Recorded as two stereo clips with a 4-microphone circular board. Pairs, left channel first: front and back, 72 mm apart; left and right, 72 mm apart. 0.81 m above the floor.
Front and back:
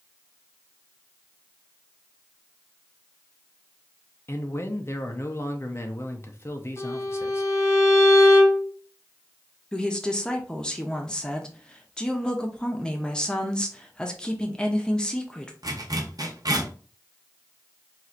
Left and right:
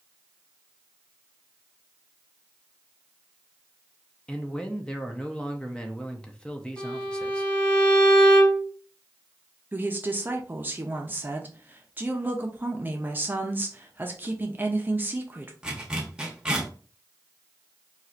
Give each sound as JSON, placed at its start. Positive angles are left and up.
{"t": 4.3, "sound": "a man speaking", "azimuth_deg": 20, "distance_m": 0.5}
{"t": 6.8, "sound": "a violin", "azimuth_deg": 35, "distance_m": 3.0}
{"t": 9.7, "sound": "a woman speaking", "azimuth_deg": -65, "distance_m": 0.7}
{"t": 15.6, "sound": "a zipper", "azimuth_deg": -165, "distance_m": 0.7}